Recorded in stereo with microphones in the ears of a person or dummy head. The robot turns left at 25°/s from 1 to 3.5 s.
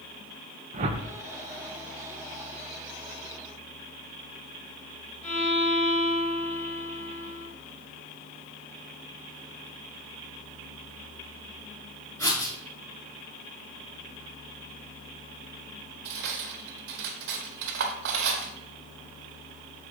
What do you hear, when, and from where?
0.7 s a whoosh: 30° right (ahead or behind), 0.7 m; by 1.1 s 35° right (ahead or behind), 0.7 m
5.2 s a violin: 50° left (ahead or behind), 4.5 m
12.2 s writing: 15° left (ahead or behind), 4.5 m
16.1 s cutlery clinking: 65° right (ahead or behind), 1.5 m